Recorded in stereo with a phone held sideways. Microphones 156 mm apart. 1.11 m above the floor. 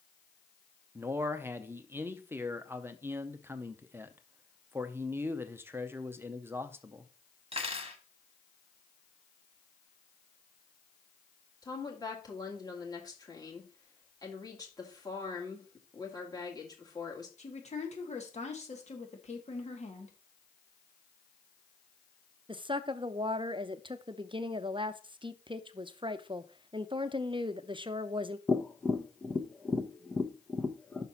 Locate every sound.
0.9 s a man speaking: 15° right (ahead or behind), 0.6 m
7.5 s cutlery clinking: 35° right (ahead or behind), 1.0 m
11.6 s a woman speaking: 25° left (ahead or behind), 2.0 m
17.4 s a woman speaking: 45° left (ahead or behind), 1.7 m
22.5 s a woman speaking: 30° right (ahead or behind), 0.6 m
28.5 s tapping: 5° left (ahead or behind), 0.7 m